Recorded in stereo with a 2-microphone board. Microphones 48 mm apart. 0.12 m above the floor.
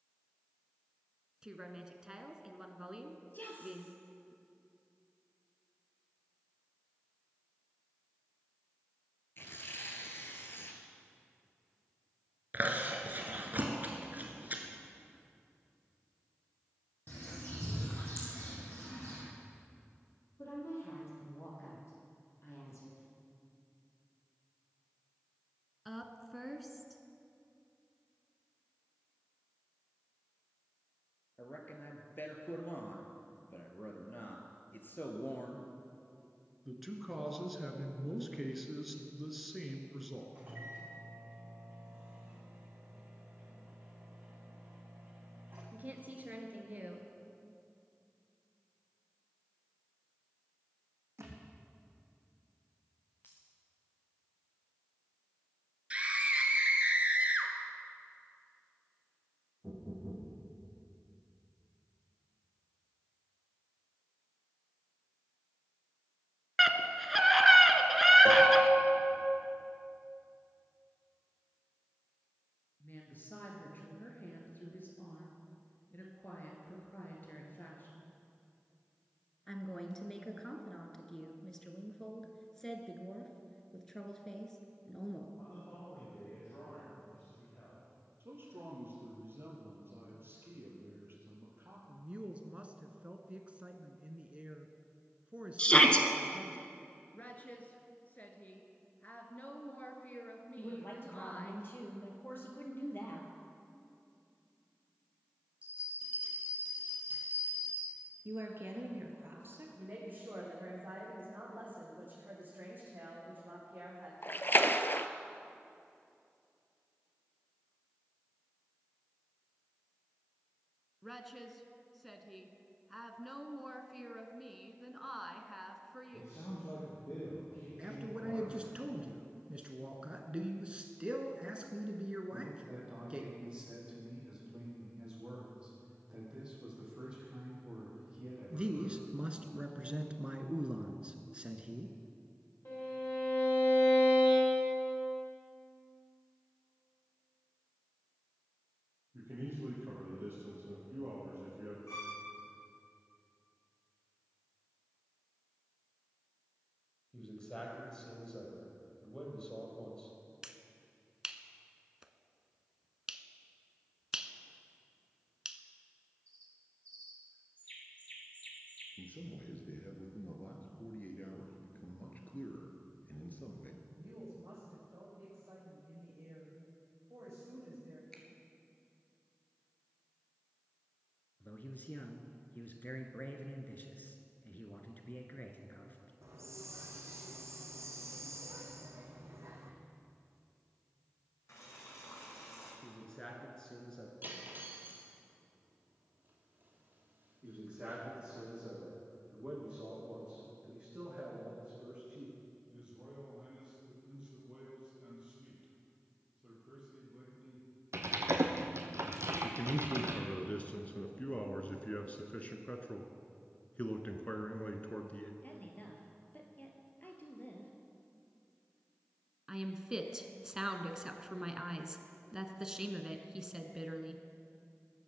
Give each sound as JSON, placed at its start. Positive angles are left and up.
{"t": 1.4, "sound": "a woman speaking", "side_deg": -15, "distance_m": 1.3}
{"t": 3.3, "sound": "a woman speaking", "side_deg": 40, "distance_m": 2.5}
{"t": 9.4, "sound": "tearing paper", "side_deg": 50, "distance_m": 1.7}
{"t": 12.5, "sound": "chewing", "side_deg": -40, "distance_m": 1.7}
{"t": 17.1, "sound": "a bird", "side_deg": 45, "distance_m": 4.5}
{"t": 20.4, "sound": "a woman speaking", "side_deg": 70, "distance_m": 5.0}
{"t": 25.9, "sound": "a woman speaking", "side_deg": 0, "distance_m": 1.3}
{"t": 31.4, "sound": "a man speaking", "side_deg": 45, "distance_m": 2.0}
{"t": 36.6, "sound": "a man speaking", "side_deg": 0, "distance_m": 1.7}
{"t": 40.4, "sound": "a microwave", "side_deg": -40, "distance_m": 7.0}
{"t": 45.7, "sound": "a woman speaking", "side_deg": -35, "distance_m": 2.0}
{"t": 51.2, "sound": "a thud", "side_deg": -80, "distance_m": 3.5}
{"t": 53.2, "sound": "a dropped coin", "side_deg": 55, "distance_m": 3.5}
{"t": 55.9, "sound": "a scream", "side_deg": -30, "distance_m": 1.9}
{"t": 59.6, "sound": "knocking", "side_deg": -20, "distance_m": 5.5}
{"t": 66.6, "sound": "a scream", "side_deg": 0, "distance_m": 1.3}
{"t": 68.2, "sound": "a piano", "side_deg": -60, "distance_m": 2.5}
{"t": 72.8, "sound": "a woman speaking", "side_deg": 45, "distance_m": 2.5}
{"t": 79.5, "sound": "a woman speaking", "side_deg": 10, "distance_m": 1.7}
{"t": 85.4, "sound": "a man speaking", "side_deg": 75, "distance_m": 6.5}
{"t": 88.2, "sound": "a man speaking", "side_deg": -55, "distance_m": 3.5}
{"t": 91.9, "sound": "a woman speaking", "side_deg": -30, "distance_m": 1.1}
{"t": 95.6, "sound": "a shout", "side_deg": 25, "distance_m": 1.3}
{"t": 97.1, "sound": "a woman speaking", "side_deg": 35, "distance_m": 1.8}
{"t": 100.6, "sound": "a woman speaking", "side_deg": 45, "distance_m": 2.5}
{"t": 105.6, "sound": "a bell", "side_deg": -30, "distance_m": 4.5}
{"t": 108.2, "sound": "a woman speaking", "side_deg": -55, "distance_m": 3.0}
{"t": 109.8, "sound": "a woman speaking", "side_deg": -40, "distance_m": 6.0}
{"t": 114.2, "sound": "a splash", "side_deg": 45, "distance_m": 0.7}
{"t": 121.0, "sound": "a woman speaking", "side_deg": 0, "distance_m": 1.1}
{"t": 126.1, "sound": "a man speaking", "side_deg": 70, "distance_m": 4.0}
{"t": 127.8, "sound": "a man speaking", "side_deg": -25, "distance_m": 1.2}
{"t": 132.3, "sound": "a man speaking", "side_deg": -20, "distance_m": 6.0}
{"t": 138.5, "sound": "a man speaking", "side_deg": -25, "distance_m": 1.2}
{"t": 142.7, "sound": "a violin", "side_deg": 55, "distance_m": 7.0}
{"t": 149.1, "sound": "a man speaking", "side_deg": -50, "distance_m": 5.5}
{"t": 151.9, "sound": "a violin", "side_deg": 75, "distance_m": 3.0}
{"t": 157.1, "sound": "a man speaking", "side_deg": 15, "distance_m": 4.0}
{"t": 160.4, "sound": "a finger snap", "side_deg": -15, "distance_m": 0.8}
{"t": 166.3, "sound": "a bird", "side_deg": 30, "distance_m": 2.5}
{"t": 169.0, "sound": "a man speaking", "side_deg": 35, "distance_m": 2.0}
{"t": 173.8, "sound": "a woman speaking", "side_deg": -70, "distance_m": 7.0}
{"t": 178.1, "sound": "a finger snap", "side_deg": 15, "distance_m": 2.5}
{"t": 181.4, "sound": "a man speaking", "side_deg": 40, "distance_m": 1.5}
{"t": 186.2, "sound": "a hiss", "side_deg": -80, "distance_m": 2.0}
{"t": 191.5, "sound": "boiling", "side_deg": 80, "distance_m": 6.5}
{"t": 192.8, "sound": "a man speaking", "side_deg": 15, "distance_m": 2.0}
{"t": 194.2, "sound": "cutlery clinking", "side_deg": -45, "distance_m": 2.5}
{"t": 197.4, "sound": "a man speaking", "side_deg": -25, "distance_m": 6.5}
{"t": 202.7, "sound": "a man speaking", "side_deg": -20, "distance_m": 4.0}
{"t": 207.9, "sound": "typing on a keyboard", "side_deg": -80, "distance_m": 1.3}
{"t": 209.4, "sound": "a man speaking", "side_deg": 30, "distance_m": 1.3}
{"t": 215.4, "sound": "a woman speaking", "side_deg": 40, "distance_m": 2.5}
{"t": 219.5, "sound": "a woman speaking", "side_deg": -15, "distance_m": 1.1}